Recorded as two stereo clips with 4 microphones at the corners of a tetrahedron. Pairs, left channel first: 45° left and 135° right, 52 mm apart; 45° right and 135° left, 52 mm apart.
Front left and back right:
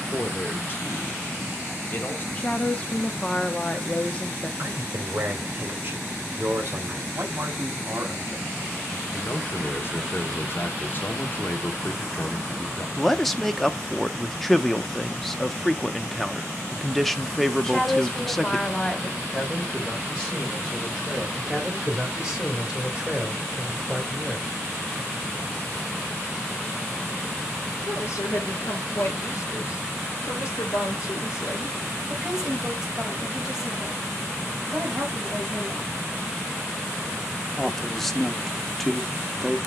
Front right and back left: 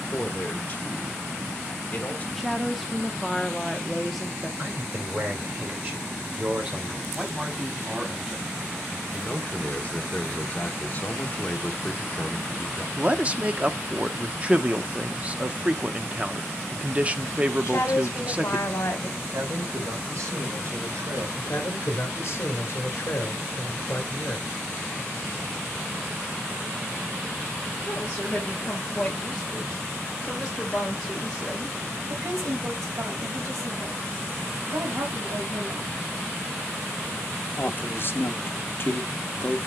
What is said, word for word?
quarters. You know? Shadows from the firelight, raising the... I think the red energy. Yours on white markings are energy. The notion is that there was exactly so much labor predetermined to be done. Let us make up for it with trivial things of frequent encounter, a condition favorable Shadows to consecutive... Kevin could not be seen until the trail. Kevin could not be seen until the trail became quite near. Sir had become quite useless, for Mister Bond too said. The prince invoked Bond, but he just said that. Let him help you, old man. Author's note to vote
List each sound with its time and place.
0.1 s a man speaking: 5° left, 1.3 m
2.4 s a woman speaking: 45° left, 0.6 m
4.6 s a man speaking: straight behind, 2 m
7.1 s a man speaking: 150° right, 1.6 m
9.1 s a man speaking: 5° left, 1.0 m
13.0 s a man speaking: 130° left, 0.6 m
17.6 s a woman speaking: 30° right, 1.9 m
19.2 s a man speaking: 135° left, 3 m
21.4 s a man speaking: 40° right, 1.5 m
27.9 s a woman speaking: 45° left, 2.5 m
32.1 s a woman speaking: 145° left, 3 m
37.6 s a man speaking: 40° right, 0.8 m